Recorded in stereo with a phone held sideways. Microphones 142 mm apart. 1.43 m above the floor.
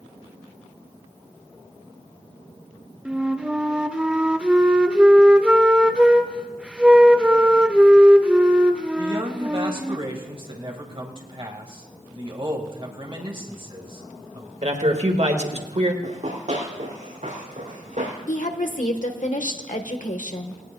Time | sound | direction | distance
3.0 | a flute | 5° right (ahead or behind) | 0.7 m
9.0 | a man speaking | 40° right (ahead or behind) | 1.8 m
14.6 | a man speaking | 50° right (ahead or behind) | 1.6 m
16.0 | running footsteps | 60° right (ahead or behind) | 3.5 m
18.3 | a woman speaking | 65° left (ahead or behind) | 1.2 m